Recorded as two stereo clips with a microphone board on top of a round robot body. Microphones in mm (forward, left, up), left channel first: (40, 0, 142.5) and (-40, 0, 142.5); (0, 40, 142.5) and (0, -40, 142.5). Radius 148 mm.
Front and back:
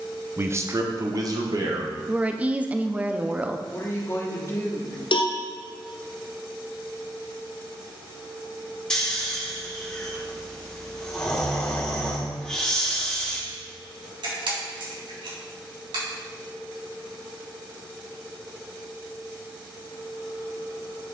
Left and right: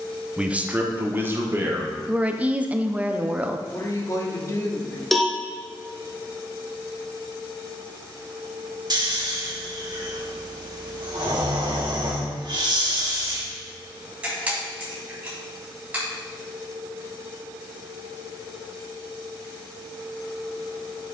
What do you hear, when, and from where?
0.4 s a man speaking: 155° right, 1.1 m; by 2.0 s 150° right, 2.5 m
2.1 s a woman speaking: 135° right, 0.7 m
3.7 s a woman speaking: 50° left, 1.7 m
5.1 s a cowbell: straight ahead, 1.0 m
8.9 s snoring: 80° right, 2.5 m
14.2 s a camera shutter: 165° right, 3.5 m